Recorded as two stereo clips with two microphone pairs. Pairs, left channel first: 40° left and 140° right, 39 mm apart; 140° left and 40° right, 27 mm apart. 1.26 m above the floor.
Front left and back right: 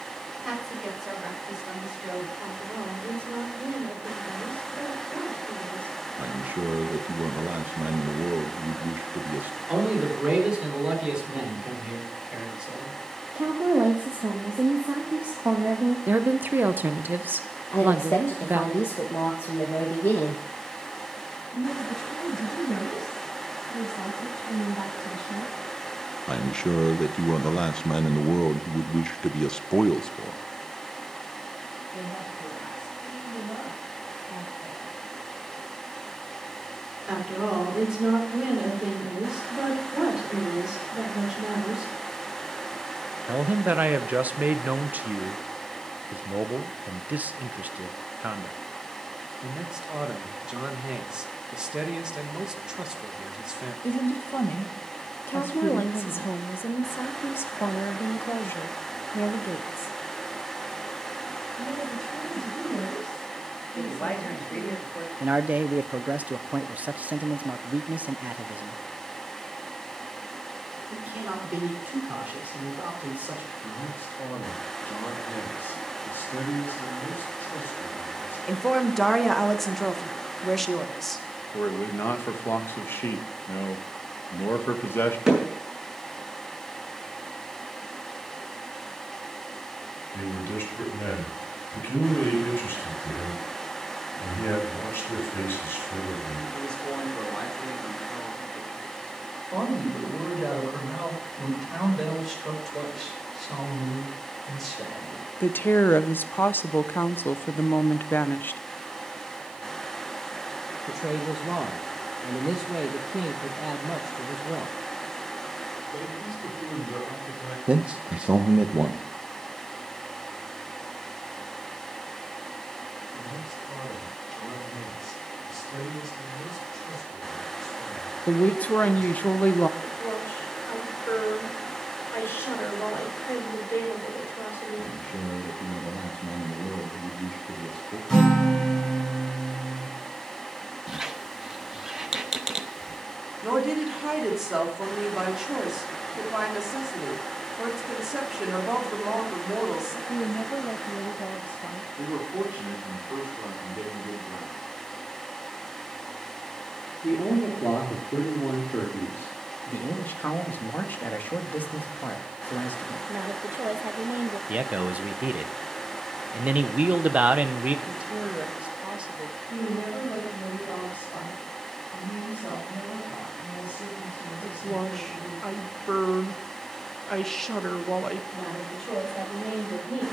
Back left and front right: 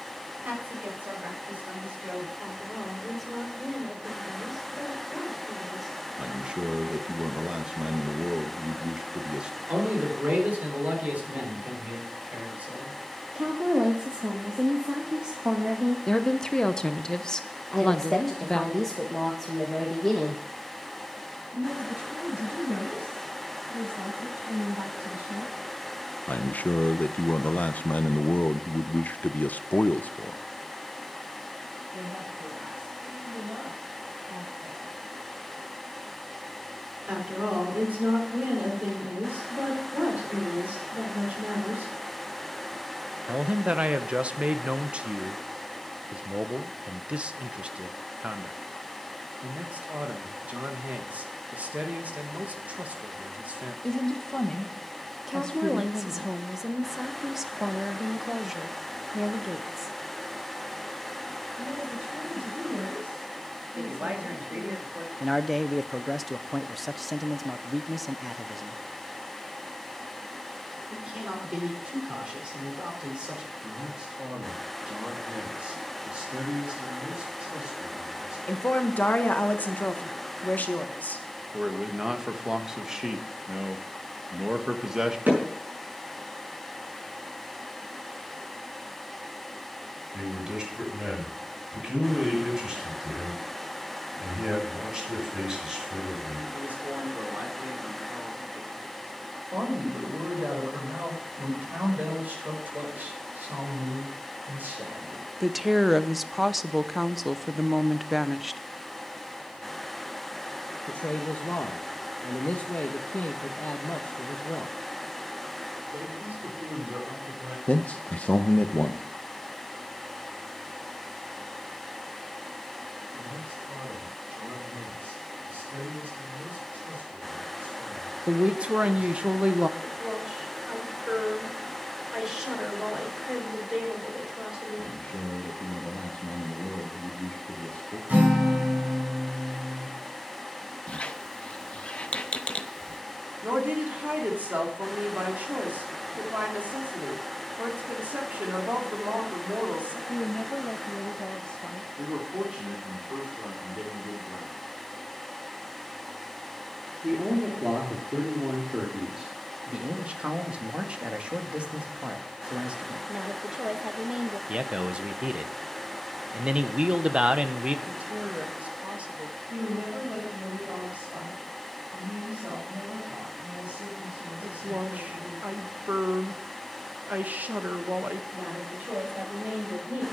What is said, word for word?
Patsy gets our breakfast on the stove at the wall. There's not been a good night, but not please. I'm sure that you weren't the last man in the world you'd wish to be a... Only the bravest and the luckiest men come here, Eric said. Catherine lights the stars in the southeast corner of the... There have been three alternatives. I accepted to find these footmarks from the very beginning. And that's the time, did you notice? I recited, turning back to the shop. I'm sure that you weren't the last man in the world who would wish to be a spoil sport. You're not the last. You're not. After all, it's not when a thing is, but what it is that much matters. Tell him that I have just made known to you his noble and disinterested conduct. The next autumn, John Hanks, the steadiest and most trustworthy of his family. Isn't it funny? Casper Lynx's home was in the southeast corner of the enclosure, near the gates. In our day, we have progressed to a point where such sentiments mark weakness and atavism. We cannot be too cautious in adopting such a next autumn, John Hanks, the steadiest and most trustworthy. Inform Daria Alexandrovna where she orders. For it was not for flocks of sheep, no, nor for possession. They were desperate men, peculiarly interesting to him, and he had watched their faces fervently. He was born for a life of Finally, the word out of her mouth when the town bells struck twice, solemnly and sadly. The terror of his possible counsel for the moment vanished. The trade was wrong, and in this way the king could add much to his wealth. Thence I saw him at once. The weeks were unusually long. I blush, I burn, I shudder while I pen the damnable atrocity. I'm sure that you are the last man in the world who would wish to be a spoken. Nor did it hide itself from me by choice, but by necessity, for its conception above the mark of mortals. We were never let the little dogs fight. We were fortunate in the first run in getting good ground. We owned a flock of thirty-one turkeys. The English columns marched at a short distance apart, so as to... Not if the choice had remained with... The echo was repeated. And then he wheeled about and re... The terror is possible. We were never let the little dogs fight. And he himself never thought he was seeking to blush, I burn, I shudder while I... Not if the choice had remained with me.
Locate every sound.
0.4 s a woman speaking: 40° right, 5.5 m; by 2.3 s 70° right, 4 m
2.4 s a woman speaking: 120° right, 4.5 m
6.2 s a man speaking: 100° right, 1.2 m
9.7 s a man speaking: 70° right, 3.5 m
13.3 s a woman speaking: 95° right, 1.6 m
16.1 s a woman speaking: 160° right, 0.9 m
17.7 s a woman speaking: 55° left, 1.5 m
21.5 s a woman speaking: 30° right, 8 m
26.3 s a man speaking: 115° left, 0.5 m
31.9 s a woman speaking: 25° right, 6.5 m
37.1 s a woman speaking: 65° right, 5 m
43.3 s a man speaking: 90° right, 0.6 m
49.4 s a man speaking: 65° right, 1.7 m
53.8 s a woman speaking: 70° left, 1.3 m
55.3 s a woman speaking: 35° left, 1.2 m
61.5 s a woman speaking: 40° right, 6 m
63.8 s a man speaking: 10° right, 2.5 m
65.2 s a man speaking: 130° right, 0.6 m
70.9 s a man speaking: 90° right, 4.5 m
73.6 s a man speaking: 10° left, 2.5 m
78.5 s a woman speaking: 125° left, 1.4 m
81.5 s a man speaking: 30° left, 1.4 m
85.3 s hammering: 55° right, 6 m
90.1 s a man speaking: 25° left, 6.5 m
96.5 s a man speaking: 20° right, 4.5 m
99.5 s a man speaking: 40° right, 6 m
105.4 s a woman speaking: 40° left, 0.6 m
110.9 s a man speaking: 140° left, 1.0 m
115.9 s a man speaking: 35° right, 4.5 m
117.7 s a man speaking: 165° left, 0.6 m
123.1 s a man speaking: 40° right, 8.5 m
128.3 s a woman speaking: straight ahead, 0.8 m
129.8 s a woman speaking: 30° left, 4 m
134.8 s a man speaking: 95° left, 1.9 m
138.1 s a guitar: 35° right, 7 m
140.9 s a squeak: 150° left, 0.7 m
143.4 s a woman speaking: 60° right, 2.5 m
150.1 s a woman speaking: 85° left, 0.8 m
152.0 s a man speaking: 90° right, 3 m
157.0 s a man speaking: 30° left, 2.5 m
159.7 s a man speaking: 5° left, 1.6 m
163.1 s a woman speaking: 105° right, 1.0 m
164.5 s a man speaking: 90° right, 0.9 m
167.8 s a woman speaking: 75° right, 1.7 m
169.5 s a woman speaking: straight ahead, 5.5 m
174.4 s a woman speaking: 40° right, 1.2 m
178.3 s a woman speaking: 35° right, 7 m